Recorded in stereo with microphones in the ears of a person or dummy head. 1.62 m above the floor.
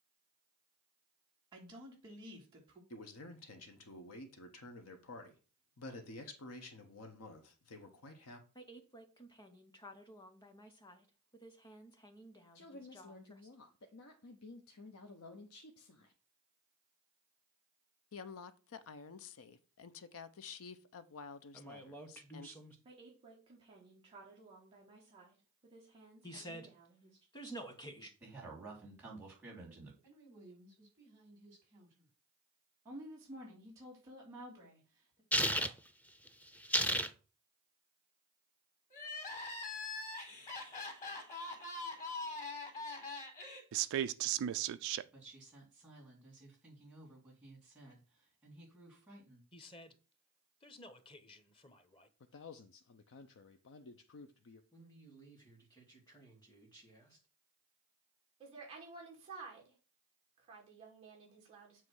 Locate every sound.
1.5 s a man speaking: 25° right (ahead or behind), 2.5 m
2.9 s a man speaking: 80° left, 1.3 m
8.6 s a woman speaking: 20° left (ahead or behind), 1.0 m
12.6 s a woman speaking: 80° left, 0.9 m
18.1 s a woman speaking: 75° left (ahead or behind), 0.7 m
21.5 s a man speaking: 10° left (ahead or behind), 1.3 m
22.9 s a woman speaking: 30° right (ahead or behind), 1.5 m
26.2 s a man speaking: 20° left (ahead or behind), 1.0 m
28.2 s a man speaking: 10° right (ahead or behind), 3 m
30.0 s a woman speaking: 40° right (ahead or behind), 5 m
32.9 s a woman speaking: 20° right (ahead or behind), 2.5 m
35.3 s tearing paper: 5° left (ahead or behind), 0.6 m
38.9 s crying: 40° left (ahead or behind), 2 m
43.7 s a man speaking: 65° right (ahead or behind), 0.5 m
45.1 s a woman speaking: 10° right (ahead or behind), 3 m
49.5 s a man speaking: 25° left (ahead or behind), 0.9 m
52.2 s a man speaking: 65° left (ahead or behind), 0.6 m
54.7 s a man speaking: 20° left (ahead or behind), 1.8 m
58.4 s a woman speaking: 35° right (ahead or behind), 2.5 m